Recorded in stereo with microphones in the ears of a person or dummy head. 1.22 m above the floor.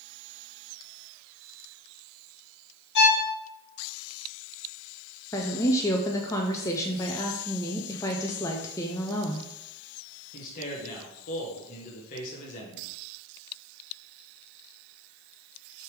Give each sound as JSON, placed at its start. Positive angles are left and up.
{"t": 3.0, "sound": "a violin", "side_deg": 60, "distance_m": 3.0}
{"t": 5.3, "sound": "a woman speaking", "side_deg": 15, "distance_m": 0.5}
{"t": 10.3, "sound": "a man speaking", "side_deg": 45, "distance_m": 1.2}